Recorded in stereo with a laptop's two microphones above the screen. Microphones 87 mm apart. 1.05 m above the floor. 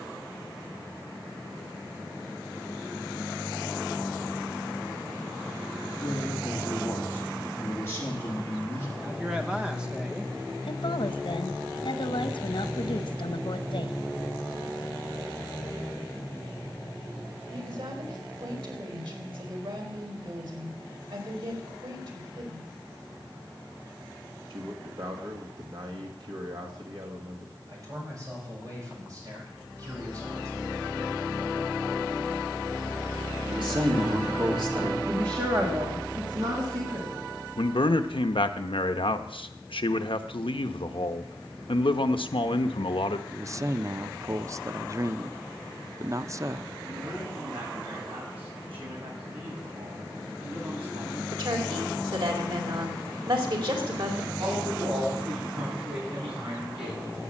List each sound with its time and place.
6.0 s a man speaking: 30° left (ahead or behind), 2.5 m
9.0 s a man speaking: 10° right (ahead or behind), 1.2 m
10.7 s a woman speaking: 70° left (ahead or behind), 1.0 m
17.5 s a woman speaking: 70° right (ahead or behind), 4.5 m
24.5 s a man speaking: 65° right (ahead or behind), 1.7 m
27.7 s a man speaking: 45° right (ahead or behind), 6 m
33.5 s a man speaking: 75° right (ahead or behind), 2 m
35.1 s a woman speaking: 60° right (ahead or behind), 2 m
37.6 s a man speaking: 80° left, 0.9 m
43.3 s a man speaking: 35° right (ahead or behind), 0.6 m
46.9 s a man speaking: 80° right, 9 m
51.3 s a woman speaking: 65° right (ahead or behind), 3.5 m
54.4 s a man speaking: 75° right (ahead or behind), 9 m